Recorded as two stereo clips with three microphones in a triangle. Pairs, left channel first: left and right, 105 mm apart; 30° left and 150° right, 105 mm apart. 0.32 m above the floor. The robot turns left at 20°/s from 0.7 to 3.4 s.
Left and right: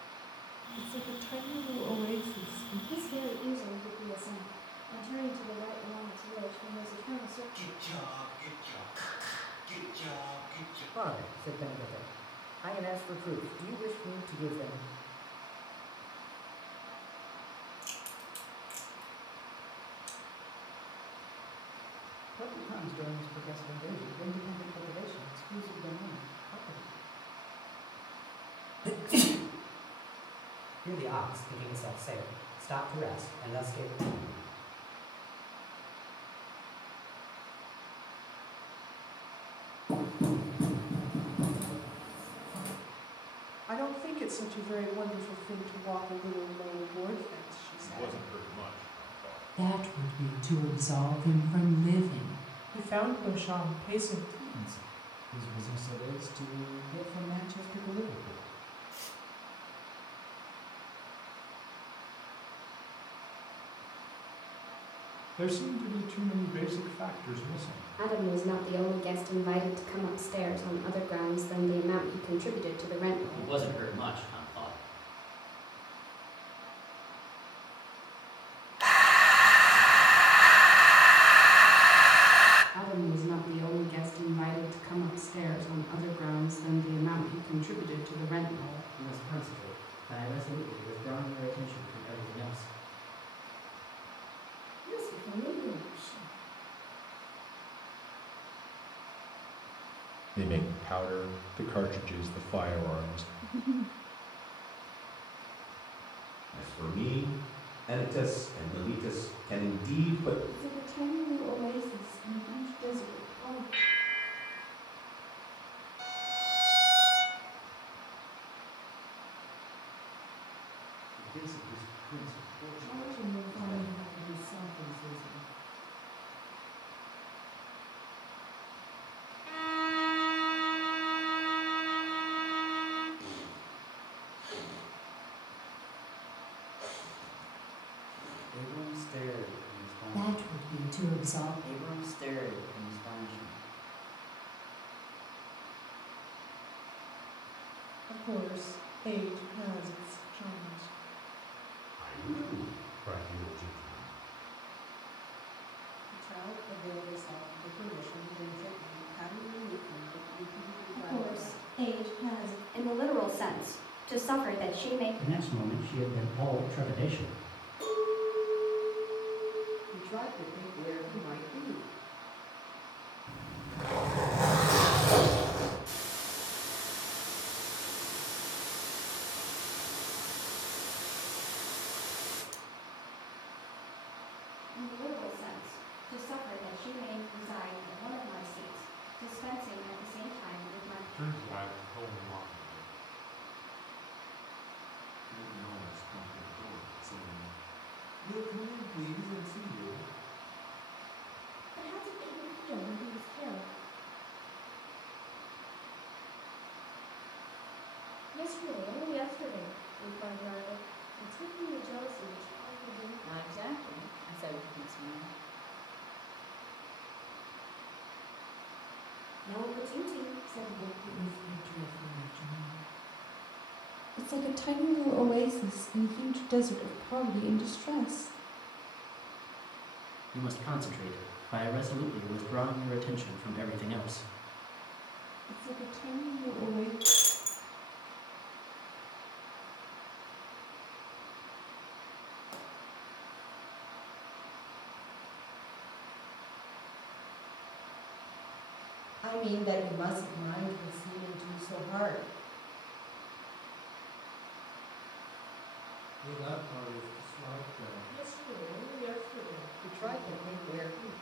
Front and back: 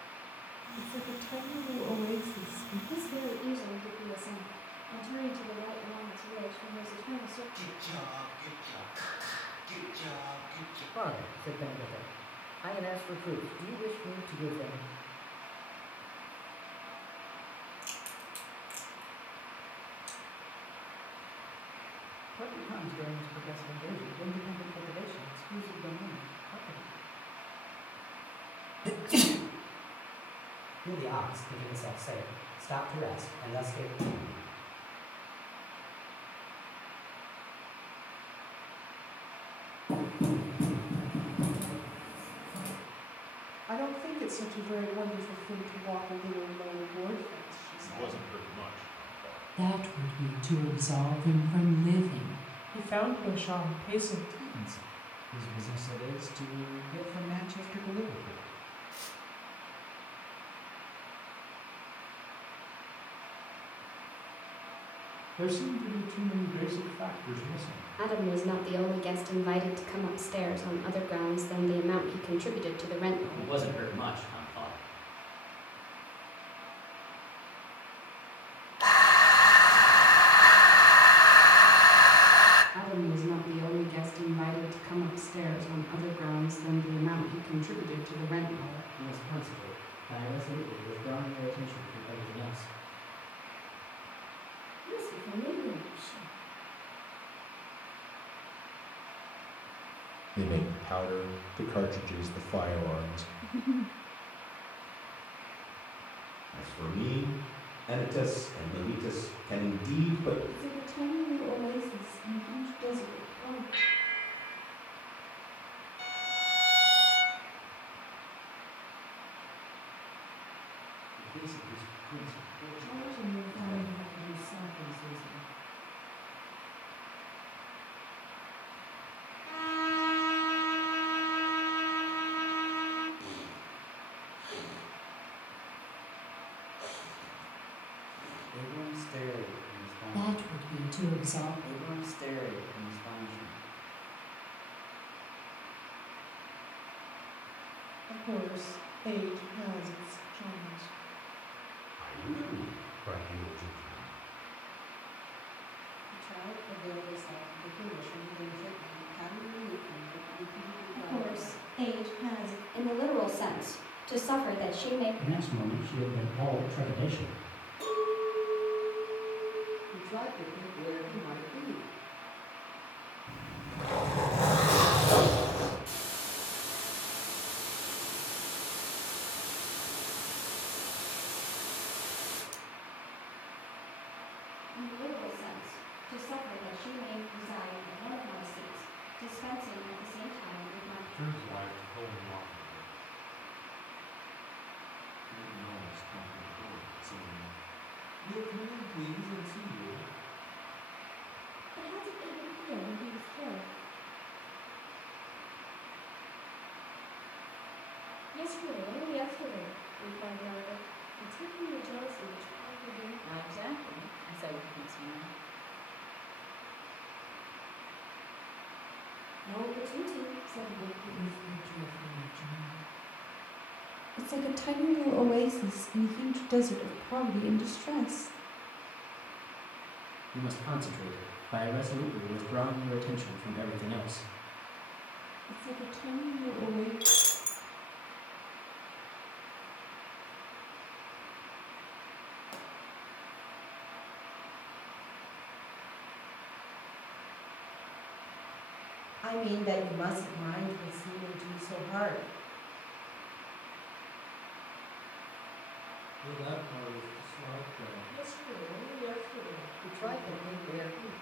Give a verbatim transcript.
It's like a tiny little oasis. This hill is on Dickless End. I'm turning to the right along its ridge when there's a tiny circle. Good job, good job. Good job, good job. Fine, said Benedetto. I have asked for proof. Do you wish me to give them? What becomes during this progressive invasion of independent cultivation, exclusive domain, property? Here the ox, thinking itself safe, stopped to rest, and thus gave it. I don't think it's such a very wonderful thing to walk a little low board fence, she said. It wasn't very much. That would be to absolve him from living. He found Beauchamp pacing. His business, it is, to get from Manchester to Liverpool. There seem to be too many basic factors missing. Adam was not the only guest invited to come upstairs on other grounds than the amount he contributed to the rent roll. It wasn't very much, I thought. Adam was not the only guest invited to come upstairs on other grounds than the amount he contributed to the rent roll. He was principled, but I resolutely was drawing your attention from everything else. They make the powder, the cartridges, the firearms. As for me, Anytus and Miletus can indeed but... It's like a tiny little oasis in a huge desert. Oh. The basic is Prince of Portugal. Charles and your father have his samples, isn't it? Abram stared in astonishment. That would be too exalted. Abram stared in astonishment. Of course, age has its charms. I knew, cried the old gentleman. The child availed herself of the permission to gently having relief from it repeatedly. Of course, age has, in the literal sense, to suffer that she may. The next moment she had been all trepidation. Tried to think where he might be. In the literal sense, to suffer that she may reside at one of my seats, dispensing at the same time with my turns like to hold him off. You'll come in, please, and see you. But how did Abram feel when he was killed? Yesterday, only yesterday, replied Margaret. It's taking the jealousy which I could do. Not exactly, I said with Miss Mary. No opportunity, said the book that was It's like a tiny little oasis in a huge desert of poverty and distress. You must concentrate by resolutely withdrawing your attention from everything else. It's like a tiny little oasis. I mean that you mustn't mind what seeming to be so hard. Well, that part is like uh, yesterday, only yesterday. We tried to make their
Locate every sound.
0.8 s a woman speaking: 80° left, 0.9 m; by 2.8 s 35° left, 0.9 m
2.9 s a woman speaking: 60° left, 4.5 m; by 7.5 s 50° left, 4.5 m
7.5 s singing: 155° left, 3 m
10.9 s a man speaking: 35° right, 1.1 m
17.8 s a crack: 150° left, 2.5 m
22.4 s a man speaking: 85° left, 1.5 m
28.9 s a sneeze: 80° right, 1.1 m
30.9 s a man speaking: straight ahead, 1.8 m
34.0 s a thud: 30° left, 4.5 m
39.9 s knocking: 55° left, 3 m
43.7 s a woman speaking: 175° left, 1.6 m
47.8 s a man speaking: 95° left, 1.5 m
49.6 s a woman speaking: 145° left, 1.8 m
52.7 s a woman speaking: 35° right, 1.5 m
54.3 s a man speaking: 75° right, 1.4 m
58.9 s tearing paper: 45° left, 1.8 m
65.4 s a man speaking: straight behind, 2 m
68.0 s a woman speaking: 65° right, 1.4 m
73.3 s a man speaking: 80° left, 3 m
78.8 s breathing: 5° left, 0.5 m
82.7 s a woman speaking: 155° left, 2.5 m
89.0 s a man speaking: 30° left, 4 m
94.8 s a woman speaking: 25° left, 3.5 m
100.4 s a man speaking: 20° left, 1.0 m
103.4 s a giggle: 40° right, 0.5 m
106.5 s a man speaking: 45° left, 1.7 m
110.5 s a woman speaking: 40° left, 4 m
113.7 s a bell: 15° left, 2 m
116.0 s a violin: 140° right, 0.8 m
121.2 s a man speaking: 50° left, 3 m
122.8 s a woman speaking: 60° left, 3.5 m
129.5 s a violin: 25° left, 0.7 m
133.2 s a squeak: 15° left, 3.5 m
138.5 s a man speaking: 120° right, 1.7 m
140.1 s a woman speaking: 45° left, 1.8 m
141.6 s a man speaking: 10° left, 1.4 m
148.1 s a woman speaking: 135° right, 1.5 m
152.0 s a man speaking: 105° right, 1.4 m
156.1 s a woman speaking: 45° left, 2.5 m
160.9 s a woman speaking: 125° left, 2.5 m
162.7 s a woman speaking: 20° left, 2 m
165.2 s a man speaking: 65° left, 4.5 m
167.8 s a clink: 45° left, 4.5 m
169.9 s a woman speaking: 45° left, 4.5 m
173.3 s a zipper: 25° left, 4.5 m
175.9 s a hiss: 40° left, 4 m
182.5 s cutlery clinking: 125° right, 0.8 m
184.8 s a woman speaking: 45° left, 3 m
191.1 s a man speaking: 10° left, 2.5 m
195.3 s a man speaking: 40° left, 1.9 m
201.8 s a woman speaking: straight behind, 2 m
208.3 s a woman speaking: 45° left, 3 m
213.2 s a woman speaking: 115° right, 1.1 m
219.4 s a woman speaking: 160° left, 3 m
220.9 s a woman speaking: 65° left, 4.5 m
224.2 s a woman speaking: 70° left, 1.3 m
230.3 s a man speaking: 175° left, 2 m
235.5 s a woman speaking: 20° left, 4 m
237.0 s breaking glass: 70° left, 1.1 m
242.5 s a pop: 55° left, 1.9 m
249.2 s a woman speaking: 85° left, 1.8 m
256.2 s a man speaking: 70° left, 3.5 m
258.1 s a woman speaking: 60° left, 4.5 m
259.8 s a woman speaking: 20° right, 1.6 m